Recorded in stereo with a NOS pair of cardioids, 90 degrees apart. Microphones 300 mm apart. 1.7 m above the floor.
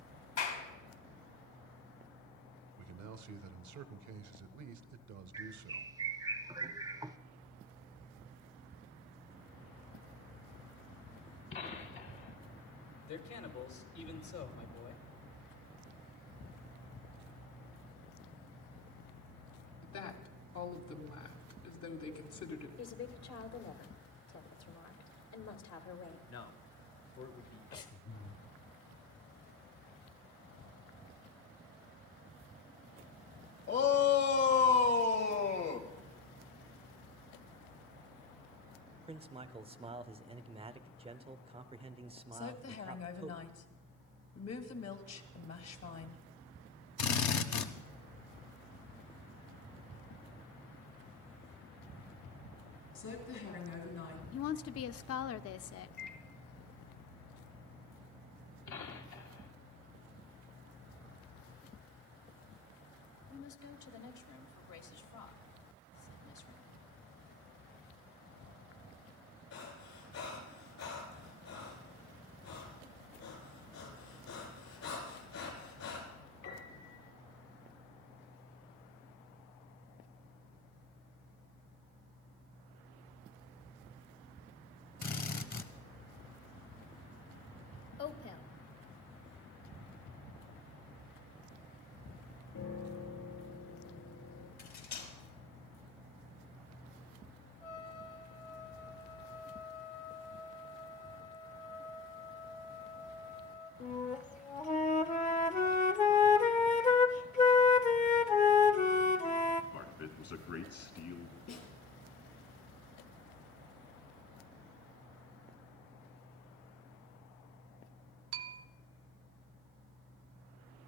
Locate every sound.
0.4 s a clap: 65° left, 2.5 m
2.8 s a man speaking: 70° right, 0.8 m
5.3 s a bird: 10° right, 0.5 m
11.5 s a gunshot: 40° left, 1.6 m
13.1 s a man speaking: 65° left, 2.5 m
19.8 s a woman speaking: 70° left, 1.8 m
22.8 s a woman speaking: 60° left, 1.6 m
26.3 s a man speaking: 50° left, 1.3 m
27.7 s breathing: 50° left, 1.4 m
33.7 s a shout: 55° left, 2 m
39.1 s a man speaking: 20° right, 0.6 m
42.3 s a woman speaking: 55° left, 1.8 m
47.0 s a drill: 65° left, 1.0 m
53.0 s a woman speaking: 65° left, 5.5 m
54.3 s a woman speaking: 50° left, 0.6 m
56.0 s a microwave: 45° left, 1.9 m
58.7 s a gunshot: 65° left, 1.3 m
63.3 s a woman speaking: 70° left, 1.6 m
69.5 s breathing: 60° left, 8 m
76.4 s a piano: 55° left, 5.5 m
85.0 s a drill: 30° left, 1.0 m
88.0 s a woman speaking: 50° left, 1.5 m
92.5 s a piano: 60° left, 7.5 m
94.6 s cutlery clinking: 65° left, 4 m
97.6 s a trumpet: 50° left, 2.5 m
103.8 s a flute: 25° left, 0.7 m
109.7 s a man speaking: 50° left, 2.5 m
111.5 s a snare drum: 60° left, 4.5 m
118.3 s a bell: 60° right, 0.6 m